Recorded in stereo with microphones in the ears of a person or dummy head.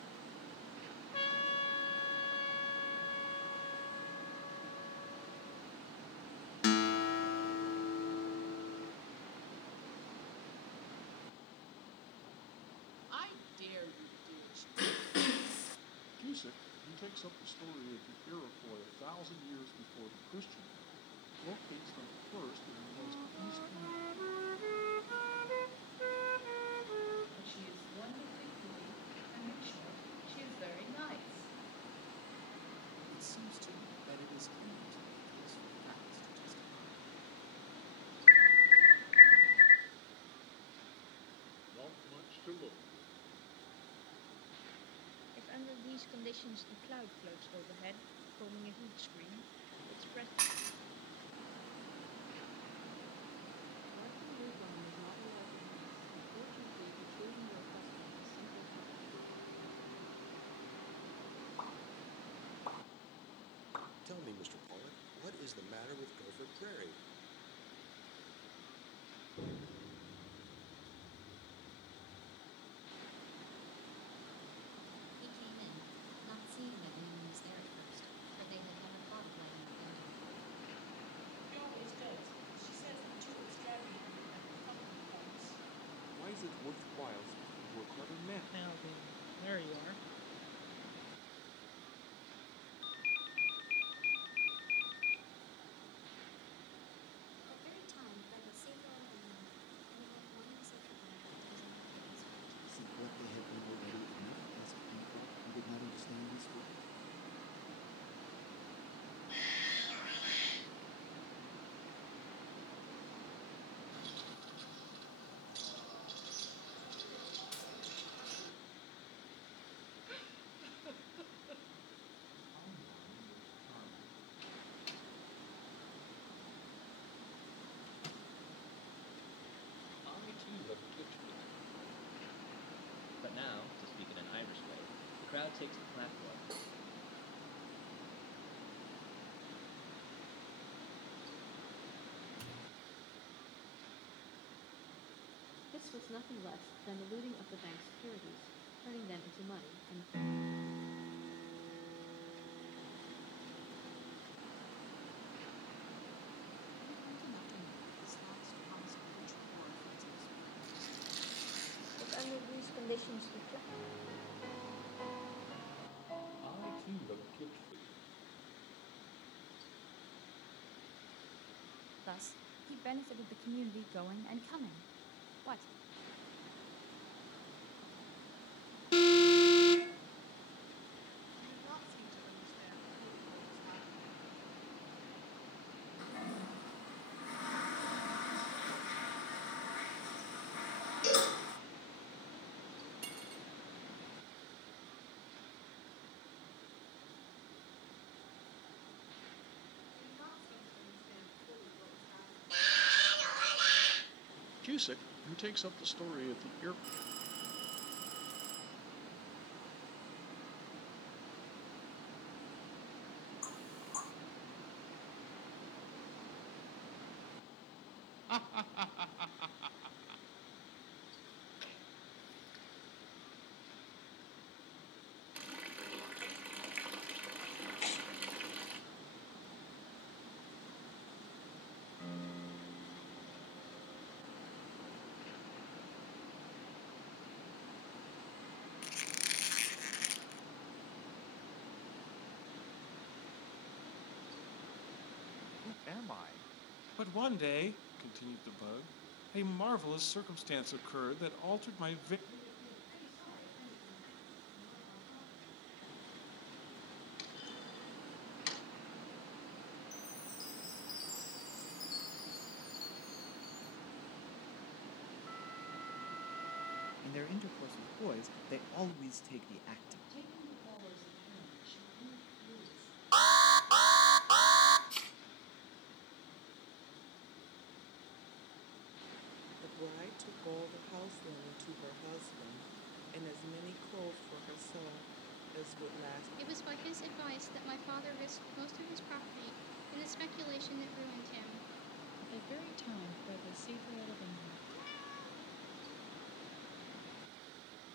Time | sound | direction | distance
1.1 | a trumpet | 35° left (ahead or behind) | 1.6 m
6.6 | a guitar | 45° left (ahead or behind) | 0.5 m
13.1 | a woman speaking | 85° right | 1.4 m
14.8 | throat clearing | 60° left (ahead or behind) | 0.6 m
16.2 | a man speaking | 25° left (ahead or behind) | 1.0 m
22.9 | a flute | 35° right (ahead or behind) | 0.6 m
27.4 | a woman speaking | 5° left (ahead or behind) | 6 m
33.1 | a man speaking | 85° right | 1.8 m
38.3 | an alarm | 30° left (ahead or behind) | 0.9 m
41.7 | a man speaking | 5° right (ahead or behind) | 1.3 m
45.4 | a woman speaking | 50° right (ahead or behind) | 0.6 m
50.4 | dishes clattering | 40° right (ahead or behind) | 0.7 m
53.9 | a woman speaking | 55° right (ahead or behind) | 1.2 m
59.1 | a bell | 50° left (ahead or behind) | 3 m
61.6 | a pop | 40° left (ahead or behind) | 5 m
64.0 | a man speaking | 30° right (ahead or behind) | 0.8 m
69.3 | an explosion | 40° left (ahead or behind) | 8.5 m
75.2 | a woman speaking | 75° right (ahead or behind) | 3 m
81.5 | a woman speaking | 40° right (ahead or behind) | 3.5 m
86.2 | a man speaking | 15° left (ahead or behind) | 1.0 m
88.5 | a man speaking | 35° left (ahead or behind) | 0.6 m
92.8 | a ringtone | 40° left (ahead or behind) | 0.7 m
97.4 | a woman speaking | 85° right | 3.5 m
102.7 | a man speaking | 55° left (ahead or behind) | 1.0 m
109.3 | a shout | 5° left (ahead or behind) | 9 m
113.9 | a bird | 85° right | 3 m
117.5 | a dropped coin | 10° left (ahead or behind) | 2.0 m
120.1 | a giggle | 5° right (ahead or behind) | 2.5 m
122.3 | a man speaking | 65° left (ahead or behind) | 4 m
124.4 | a microwave | 30° left (ahead or behind) | 2.5 m
130.1 | a man speaking | 25° left (ahead or behind) | 1.8 m
133.2 | a man speaking | 20° left (ahead or behind) | 0.9 m
136.5 | cutlery clinking | 15° right (ahead or behind) | 1.2 m
142.4 | a pop | 70° right (ahead or behind) | 2.5 m
145.7 | a woman speaking | 10° left (ahead or behind) | 1.1 m
150.1 | a piano | 20° right (ahead or behind) | 5 m
156.8 | a woman speaking | 70° left (ahead or behind) | 1.7 m
160.6 | a squeak | 55° right (ahead or behind) | 4.5 m
162.0 | a woman speaking | 20° left (ahead or behind) | 1.6 m
163.7 | a piano | centre (ahead or behind) | 2 m
166.4 | a man speaking | 35° left (ahead or behind) | 1.7 m
172.1 | a woman speaking | 45° right (ahead or behind) | 0.5 m
178.9 | an alarm | 25° left (ahead or behind) | 1.5 m
181.4 | a woman speaking | 65° right (ahead or behind) | 3 m
186.0 | a toilet flushing | 65° left (ahead or behind) | 2.5 m
191.0 | a cowbell | 80° left | 8 m
193.0 | cutlery clinking | 45° right (ahead or behind) | 2.5 m
199.9 | a woman speaking | 60° left (ahead or behind) | 9.5 m
202.5 | a shout | 75° right (ahead or behind) | 2.5 m
204.6 | a man speaking | 5° right (ahead or behind) | 0.7 m
206.8 | a phone ringing | 65° right (ahead or behind) | 0.9 m
213.4 | knocking | 80° left | 2.5 m
218.3 | laughter | 65° right (ahead or behind) | 1.0 m
221.3 | chewing | 70° left (ahead or behind) | 3.5 m
225.3 | a running tap | 5° right (ahead or behind) | 1.3 m
227.8 | tearing paper | 35° left (ahead or behind) | 1.0 m
232.0 | a piano | 20° left (ahead or behind) | 5.5 m
238.8 | a squeak | 50° left (ahead or behind) | 0.5 m
245.6 | a man speaking | 10° left (ahead or behind) | 0.5 m
247.0 | a man speaking | 85° left | 0.7 m
252.3 | a woman speaking | 60° left (ahead or behind) | 5.5 m
257.2 | a clunk | 60° left (ahead or behind) | 4 m
259.9 | a chime | 20° left (ahead or behind) | 4.5 m
265.3 | a flute | centre (ahead or behind) | 0.8 m
267.0 | a man speaking | 45° left (ahead or behind) | 0.5 m
270.1 | a woman speaking | 25° left (ahead or behind) | 6.5 m
273.1 | an alarm | 20° right (ahead or behind) | 0.9 m
274.9 | a thud | centre (ahead or behind) | 3 m
279.6 | a woman speaking | 30° right (ahead or behind) | 0.9 m
286.4 | a woman speaking | 55° right (ahead or behind) | 1.0 m
292.2 | a woman speaking | 30° left (ahead or behind) | 0.7 m
294.7 | a cat meowing | 75° left (ahead or behind) | 3 m